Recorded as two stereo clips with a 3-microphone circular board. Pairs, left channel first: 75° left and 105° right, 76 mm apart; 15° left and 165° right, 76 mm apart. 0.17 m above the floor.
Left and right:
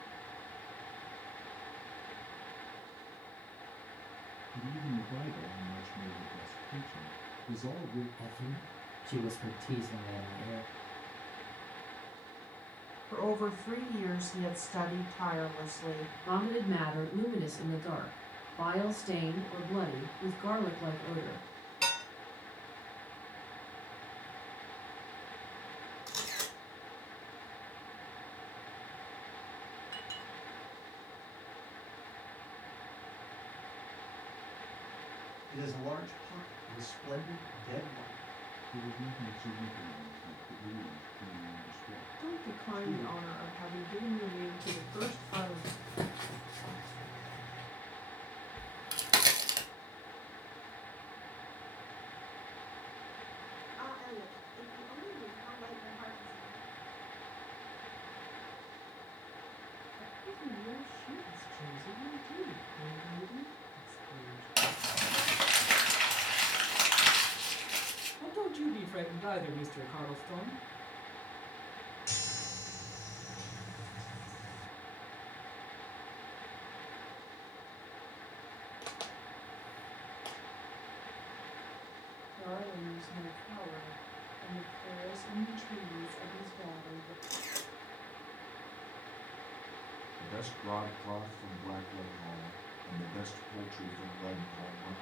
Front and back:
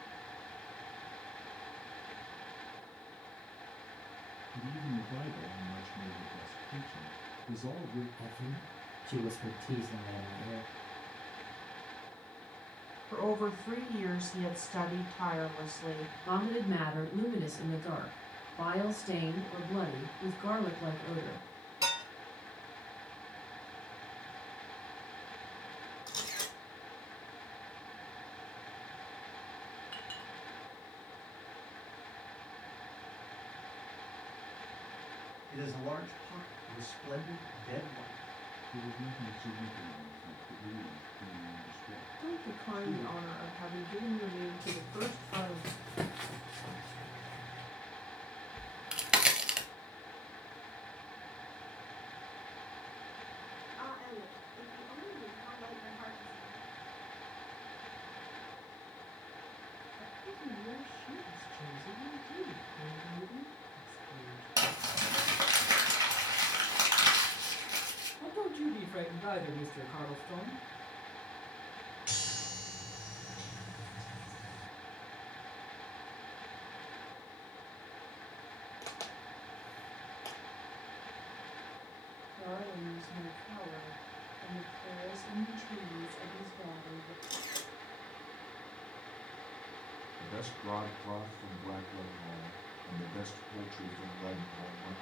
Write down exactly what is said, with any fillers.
But even the Bible, and much more than just preaching, is all written. She was teasing him here. For over three years he had studied tirelessly. Vomited matter luminous in the dark, bile stained or bloody, with garlic-like odor. It is a large pot with splendid dead white. There was nothing significant that the readers being destroyed. Don't decline the honor of having given your name to the first island. Ah, Elliot, if you only knew how light my heart is. Even your shoes, Josie, indeed, baby. Don't you be frightened either, Mister Cardlestone. Darling is no coward, and the prayers and entreaties of his body. The best broadcloth from Blackwood Hall, and the best poultry from Leadenhall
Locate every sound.
4.5 s a man speaking: 130° right, 1.4 m
8.2 s a man speaking: 150° left, 1.4 m
13.1 s a woman speaking: 75° left, 1.1 m
16.2 s a woman speaking: 50° left, 1.6 m
21.8 s dishes clattering: 155° left, 2 m
26.1 s a camera shutter: 5° right, 1.6 m
29.9 s a clink: 70° left, 1.1 m
35.5 s a man speaking: 80° left, 2.5 m
38.7 s a man speaking: 155° right, 1.1 m
42.2 s a woman speaking: 150° left, 1.5 m
44.6 s running footsteps: 70° left, 1.6 m; by 47.7 s 135° left, 1.6 m
48.6 s a crack: 90° right, 0.8 m
53.8 s a woman speaking: 15° left, 1.2 m
60.0 s a woman speaking: 120° right, 1.5 m
64.6 s crumpling: 165° left, 2.5 m
68.2 s a man speaking: 15° right, 1.1 m
72.1 s a chime: 120° left, 1.5 m
78.8 s a crack: 60° left, 1.0 m
82.4 s a woman speaking: 165° left, 2.5 m
87.2 s a camera shutter: 25° left, 0.8 m
90.2 s a man speaking: 60° left, 1.0 m